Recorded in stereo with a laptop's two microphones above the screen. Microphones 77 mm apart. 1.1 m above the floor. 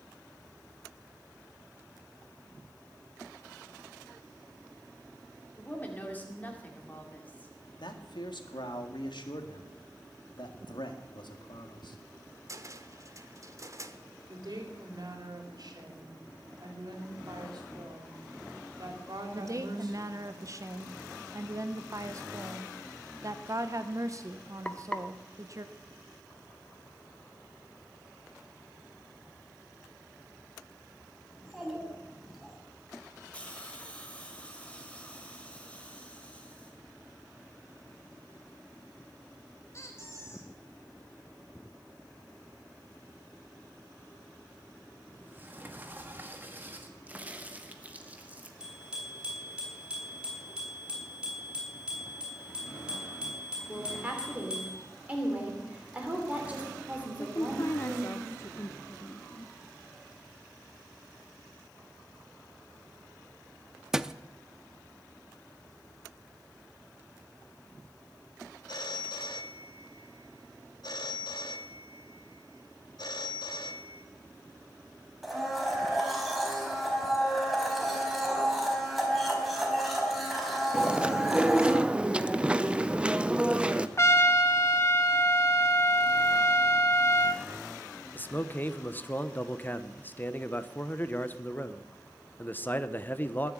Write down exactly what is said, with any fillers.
The woman noticed nothing of all this. That fierce growl reassured him. That threat was a promise. The date will matter of the shame, and then the pious form. The date and manner of the shame, and then the pious form. That God have mercy on the soul, which are Well, perhaps it is. Anyway, I hope that just presence of one line ourselves to conclusion. Smoke came from a strong double cabin, standing about four hundred yards from the road, and the sight of the heavy log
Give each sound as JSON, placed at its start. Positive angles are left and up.
{"t": 5.6, "sound": "a woman speaking", "side_deg": 25, "distance_m": 2.5}
{"t": 7.8, "sound": "a man speaking", "side_deg": 85, "distance_m": 1.9}
{"t": 12.5, "sound": "a cupboard door", "side_deg": -45, "distance_m": 0.9}
{"t": 14.3, "sound": "a woman speaking", "side_deg": -65, "distance_m": 3.5}
{"t": 19.3, "sound": "a woman speaking", "side_deg": -45, "distance_m": 0.9}
{"t": 24.6, "sound": "frying", "side_deg": 15, "distance_m": 0.6}
{"t": 31.3, "sound": "a child speaking", "side_deg": -5, "distance_m": 6.5}
{"t": 33.3, "sound": "a hiss", "side_deg": 20, "distance_m": 2.0}
{"t": 39.7, "sound": "a squeak", "side_deg": 40, "distance_m": 1.9}
{"t": 45.1, "sound": "a sliding door", "side_deg": -25, "distance_m": 1.2}
{"t": 47.1, "sound": "a crack", "side_deg": -20, "distance_m": 1.1}
{"t": 48.6, "sound": "a bicycle bell", "side_deg": -10, "distance_m": 8.5}
{"t": 53.7, "sound": "a woman speaking", "side_deg": -20, "distance_m": 3.0}
{"t": 57.2, "sound": "a woman speaking", "side_deg": 35, "distance_m": 0.6}
{"t": 63.9, "sound": "a thud", "side_deg": -5, "distance_m": 0.5}
{"t": 68.7, "sound": "a phone ringing", "side_deg": 65, "distance_m": 1.5}
{"t": 75.2, "sound": "a blender", "side_deg": 0, "distance_m": 4.0}
{"t": 80.7, "sound": "chewing", "side_deg": -15, "distance_m": 0.6}
{"t": 84.0, "sound": "a trumpet", "side_deg": 40, "distance_m": 0.8}
{"t": 88.2, "sound": "a man speaking", "side_deg": 25, "distance_m": 0.9}